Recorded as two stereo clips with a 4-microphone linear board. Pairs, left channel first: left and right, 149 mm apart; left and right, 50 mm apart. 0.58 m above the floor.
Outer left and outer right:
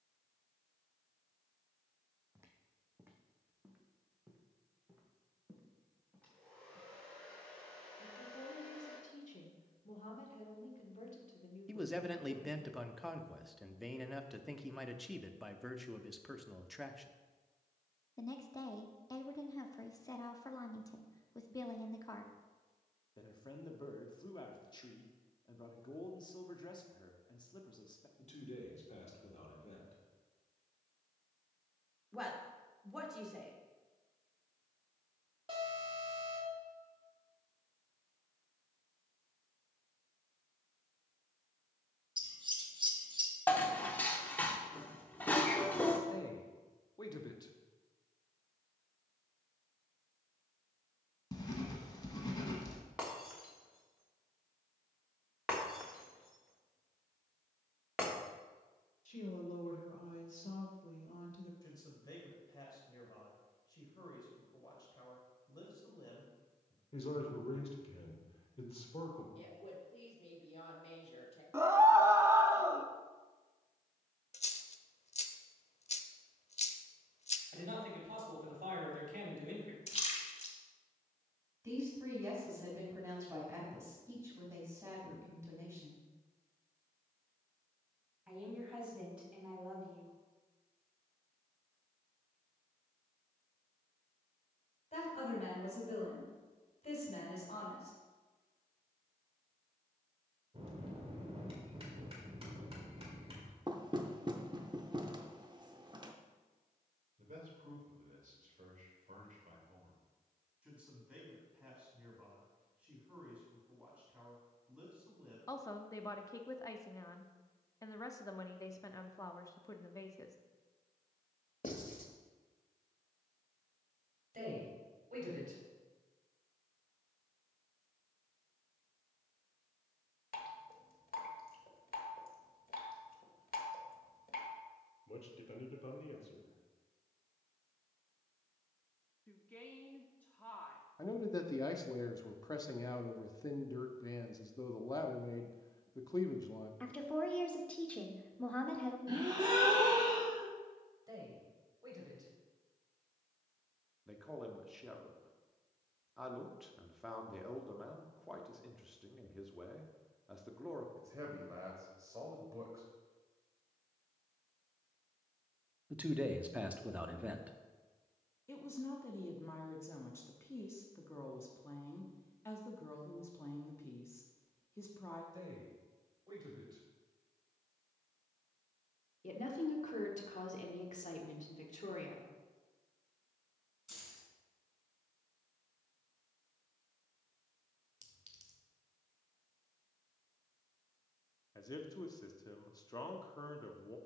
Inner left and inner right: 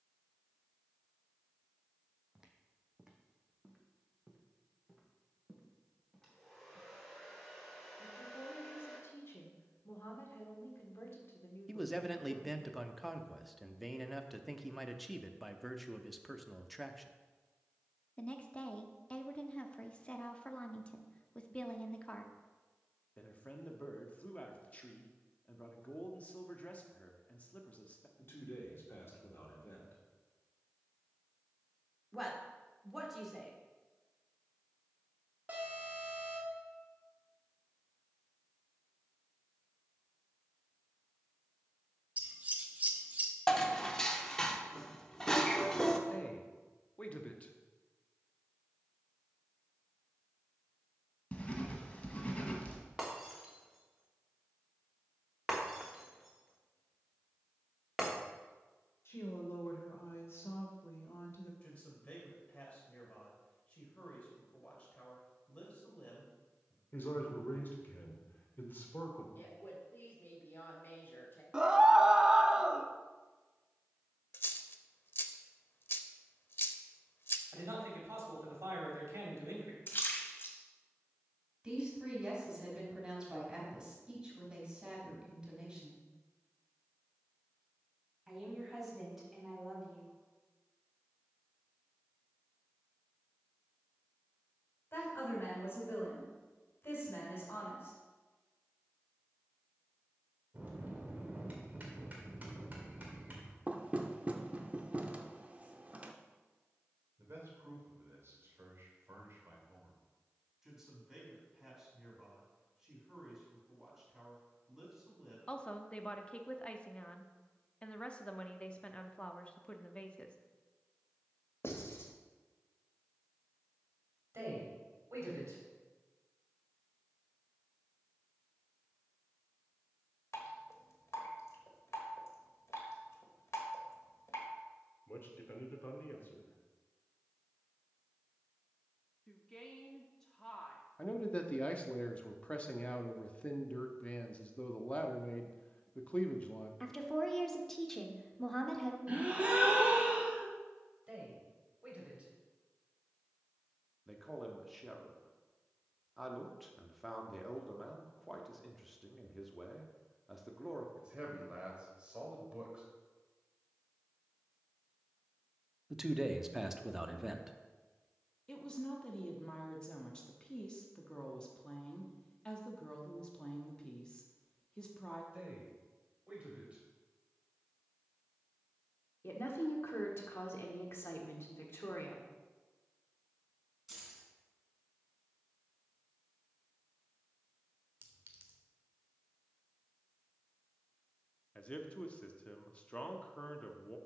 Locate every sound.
2.4 s footsteps: 20° right (ahead or behind), 0.9 m; by 6.9 s 10° right (ahead or behind), 3.5 m
6.2 s a hair dryer: 10° left (ahead or behind), 4 m
8.0 s a woman speaking: 55° left (ahead or behind), 1.4 m
11.7 s a man speaking: centre (ahead or behind), 0.6 m
18.2 s a woman speaking: 25° left (ahead or behind), 0.7 m
23.2 s a man speaking: 30° left (ahead or behind), 0.9 m
28.2 s a man speaking: 50° left (ahead or behind), 1.8 m
32.1 s a woman speaking: centre (ahead or behind), 1.7 m
35.5 s an alarm: 35° right (ahead or behind), 2 m
42.2 s scissors: 30° right (ahead or behind), 0.8 m
43.5 s dishes clattering: 10° left (ahead or behind), 0.7 m
46.1 s a man speaking: 25° left (ahead or behind), 0.7 m
51.3 s writing: 30° left (ahead or behind), 1.3 m
53.0 s breaking glass: 10° right (ahead or behind), 3 m
59.0 s a woman speaking: 55° left (ahead or behind), 1.7 m
61.6 s a man speaking: 25° left (ahead or behind), 2.5 m
66.9 s a man speaking: 40° left (ahead or behind), 1.5 m
69.3 s a woman speaking: 45° left (ahead or behind), 2 m
71.5 s a scream: 15° right (ahead or behind), 0.7 m
74.3 s a dropped coin: 50° left (ahead or behind), 0.5 m
77.5 s a man speaking: 70° right (ahead or behind), 2.5 m
79.9 s a splash: 45° left (ahead or behind), 1.4 m
81.6 s a woman speaking: 15° right (ahead or behind), 3 m
88.3 s a woman speaking: 5° right (ahead or behind), 3.5 m
94.9 s a woman speaking: 50° left (ahead or behind), 4 m
100.5 s a bell: 40° right (ahead or behind), 1.7 m
103.7 s knocking: 30° right (ahead or behind), 0.7 m
107.2 s a man speaking: 60° right (ahead or behind), 2 m
110.6 s a man speaking: 5° right (ahead or behind), 4 m
115.5 s a woman speaking: 20° left (ahead or behind), 0.6 m
121.6 s writing: 60° left (ahead or behind), 1.4 m
124.3 s a man speaking: 70° right (ahead or behind), 3 m
130.3 s dripping: 75° left (ahead or behind), 1.4 m
135.1 s a man speaking: 45° left (ahead or behind), 1.3 m
139.3 s a woman speaking: 10° left (ahead or behind), 0.8 m
141.0 s a man speaking: 25° left (ahead or behind), 0.7 m
146.8 s a woman speaking: 10° left (ahead or behind), 1.0 m
149.1 s a gasp: 30° right (ahead or behind), 1.4 m
151.1 s a man speaking: 25° right (ahead or behind), 2.5 m
154.1 s a man speaking: centre (ahead or behind), 0.7 m
161.0 s a man speaking: 20° right (ahead or behind), 2.0 m
165.9 s a man speaking: 10° right (ahead or behind), 0.6 m
168.5 s a woman speaking: 20° left (ahead or behind), 0.9 m
175.3 s a man speaking: 25° right (ahead or behind), 3 m
179.2 s a woman speaking: 55° left (ahead or behind), 1.3 m
183.9 s keys jangling: centre (ahead or behind), 3 m
188.0 s a clink: 50° right (ahead or behind), 1.0 m
191.6 s a man speaking: 25° left (ahead or behind), 0.7 m